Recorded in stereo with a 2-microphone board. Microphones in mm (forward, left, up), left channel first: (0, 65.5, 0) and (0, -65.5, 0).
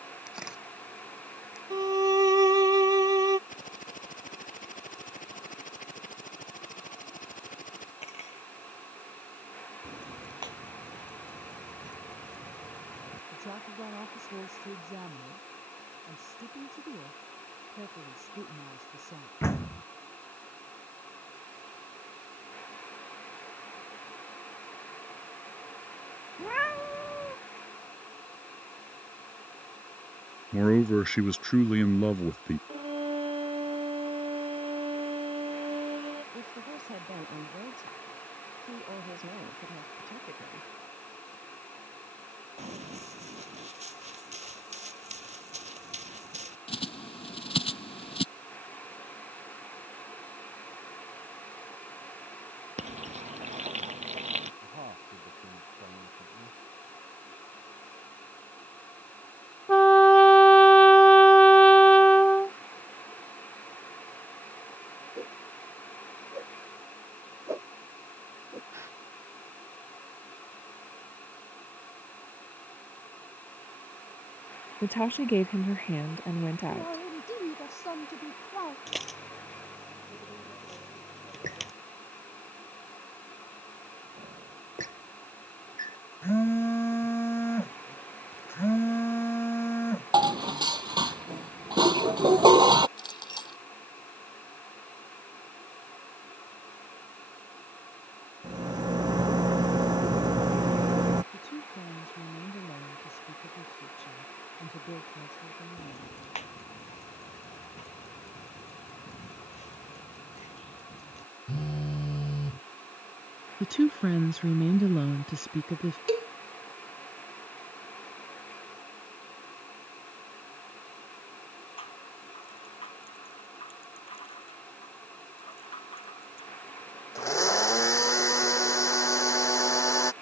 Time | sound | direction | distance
0.3 | a camera shutter | 5° right (ahead or behind) | ?
1.7 | a violin | 30° right (ahead or behind) | ?
3.5 | typing on a keyboard | 90° left | ?
8.0 | cutlery clinking | 55° left (ahead or behind) | ?
9.8 | ticking | 35° right (ahead or behind) | ?
13.3 | a woman speaking | 25° right (ahead or behind) | ?
19.4 | a door slam | 20° left (ahead or behind) | ?
26.4 | a cat meowing | 5° left (ahead or behind) | ?
30.5 | a man speaking | 5° left (ahead or behind) | ?
32.7 | a violin | 45° right (ahead or behind) | ?
36.3 | a woman speaking | 75° right (ahead or behind) | ?
42.6 | running footsteps | 60° right (ahead or behind) | ?
46.7 | a bird | 50° left (ahead or behind) | ?
52.8 | frying | 60° right (ahead or behind) | ?
54.6 | a man speaking | 80° right | ?
59.7 | a trumpet | 10° left (ahead or behind) | ?
65.2 | a whoosh | 25° right (ahead or behind) | ?
68.7 | a gasp | 20° right (ahead or behind) | ?
74.8 | a woman speaking | 15° left (ahead or behind) | ?
76.7 | a man speaking | 20° left (ahead or behind) | ?
78.9 | dishes clattering | centre (ahead or behind) | ?
81.4 | a squeak | 75° right (ahead or behind) | ?
86.2 | a phone buzzing | 20° left (ahead or behind) | ?
90.1 | dishes clattering | 35° right (ahead or behind) | ?
93.0 | a clink | 35° left (ahead or behind) | ?
98.4 | a rattle | 30° right (ahead or behind) | ?
101.3 | a woman speaking | 50° left (ahead or behind) | ?
105.8 | ticking | 60° left (ahead or behind) | ?
111.5 | a phone buzzing | 45° left (ahead or behind) | ?
113.6 | a woman speaking | 5° right (ahead or behind) | ?
116.1 | a cowbell | 50° right (ahead or behind) | ?
121.8 | a rattle | 45° left (ahead or behind) | ?
127.2 | a blender | 25° left (ahead or behind) | ?